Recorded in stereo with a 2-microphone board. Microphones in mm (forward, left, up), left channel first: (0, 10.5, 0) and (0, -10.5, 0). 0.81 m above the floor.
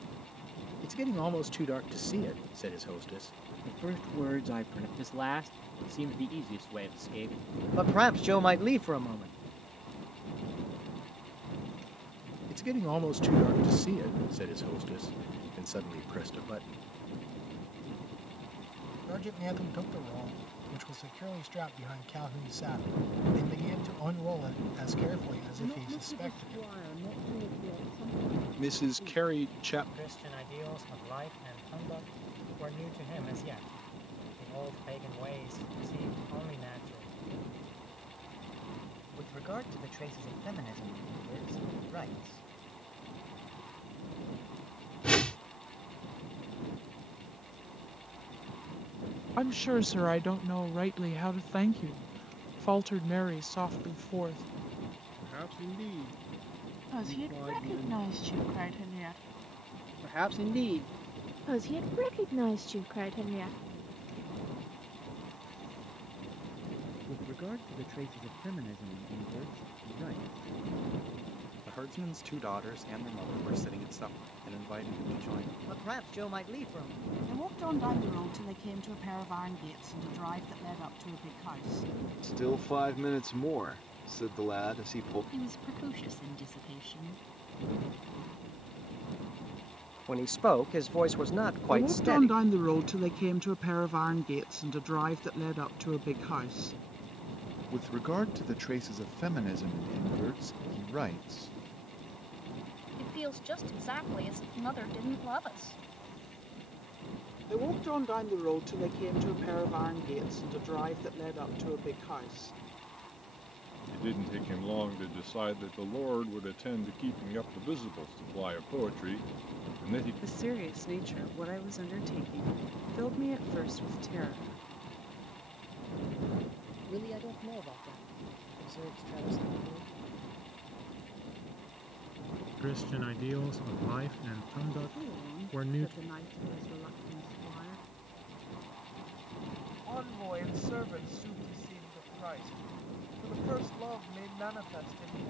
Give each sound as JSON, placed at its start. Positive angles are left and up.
{"t": 0.8, "sound": "a man speaking", "side_deg": 25}
{"t": 3.6, "sound": "a man speaking", "side_deg": 40}
{"t": 5.0, "sound": "a man speaking", "side_deg": 0}
{"t": 7.8, "sound": "a man speaking", "side_deg": -45}
{"t": 12.5, "sound": "a man speaking", "side_deg": -35}
{"t": 19.1, "sound": "a man speaking", "side_deg": -15}
{"t": 25.6, "sound": "a woman speaking", "side_deg": 85}
{"t": 28.6, "sound": "a man speaking", "side_deg": 0}
{"t": 29.9, "sound": "a man speaking", "side_deg": 15}
{"t": 39.2, "sound": "a man speaking", "side_deg": 70}
{"t": 45.0, "sound": "a whoosh", "side_deg": 80}
{"t": 49.4, "sound": "a woman speaking", "side_deg": 15}
{"t": 55.2, "sound": "a man speaking", "side_deg": -35}
{"t": 56.9, "sound": "a woman speaking", "side_deg": -30}
{"t": 60.0, "sound": "a man speaking", "side_deg": -65}
{"t": 61.5, "sound": "a woman speaking", "side_deg": -5}
{"t": 67.1, "sound": "a man speaking", "side_deg": -35}
{"t": 71.7, "sound": "a man speaking", "side_deg": -20}
{"t": 75.7, "sound": "a man speaking", "side_deg": 25}
{"t": 77.3, "sound": "a woman speaking", "side_deg": -15}
{"t": 82.2, "sound": "a man speaking", "side_deg": 70}
{"t": 85.3, "sound": "a woman speaking", "side_deg": 40}
{"t": 90.1, "sound": "a man speaking", "side_deg": 35}
{"t": 91.7, "sound": "a woman speaking", "side_deg": -40}
{"t": 97.7, "sound": "a man speaking", "side_deg": -5}
{"t": 103.0, "sound": "a woman speaking", "side_deg": 80}
{"t": 107.5, "sound": "a woman speaking", "side_deg": 20}
{"t": 113.9, "sound": "a man speaking", "side_deg": 40}
{"t": 120.2, "sound": "a woman speaking", "side_deg": 25}
{"t": 126.9, "sound": "a man speaking", "side_deg": -5}
{"t": 132.6, "sound": "a man speaking", "side_deg": 25}
{"t": 134.9, "sound": "a woman speaking", "side_deg": 30}
{"t": 139.9, "sound": "a woman speaking", "side_deg": -65}